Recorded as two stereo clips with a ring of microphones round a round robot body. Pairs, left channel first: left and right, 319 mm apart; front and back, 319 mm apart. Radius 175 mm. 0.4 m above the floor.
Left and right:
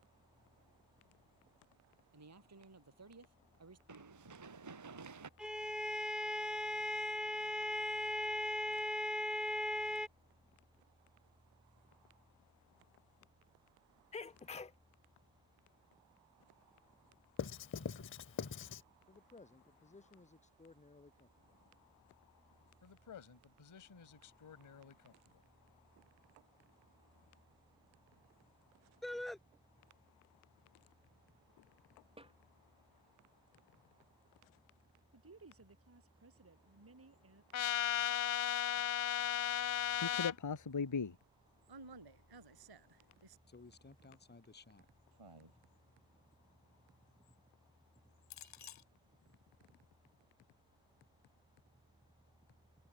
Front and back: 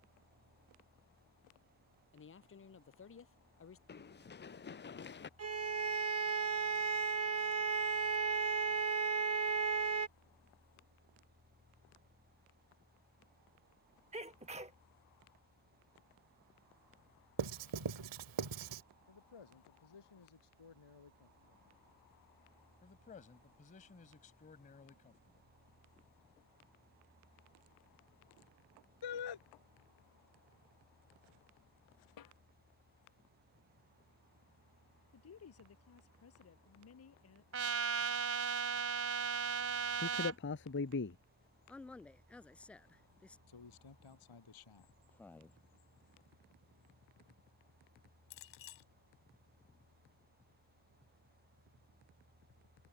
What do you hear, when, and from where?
2.1 s a man speaking: 50° right
3.9 s running footsteps: 60° right; by 5.3 s 55° right
5.4 s a violin: 175° right
14.1 s a sneeze: 135° left
17.4 s writing: 145° left
19.1 s a man speaking: 20° left
22.8 s a man speaking: 70° left
29.0 s a shout: straight ahead
32.2 s a snare drum: 15° right
35.1 s a woman speaking: 45° right
37.5 s a trumpet: 130° left
40.0 s a man speaking: 60° left
41.7 s a man speaking: 85° right
43.5 s a man speaking: 30° left
45.1 s a man speaking: 85° right
48.3 s a clink: 55° left